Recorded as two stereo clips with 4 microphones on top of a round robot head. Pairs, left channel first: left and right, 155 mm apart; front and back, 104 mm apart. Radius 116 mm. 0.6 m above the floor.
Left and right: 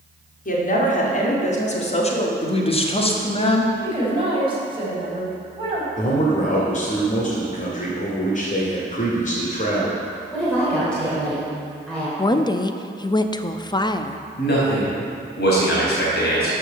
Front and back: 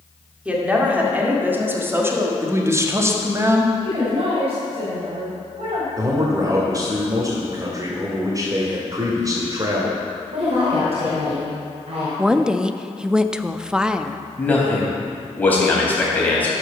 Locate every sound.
0.5 s a woman speaking: 105° left, 2.5 m; by 2.3 s 125° left, 1.6 m
2.4 s a man speaking: 125° left, 1.5 m
3.8 s a woman speaking: 145° right, 4 m
6.0 s a man speaking: 125° left, 1.7 m
10.3 s a woman speaking: 175° left, 2.5 m
12.2 s a woman speaking: 105° left, 0.6 m
14.4 s a man speaking: 75° left, 3.5 m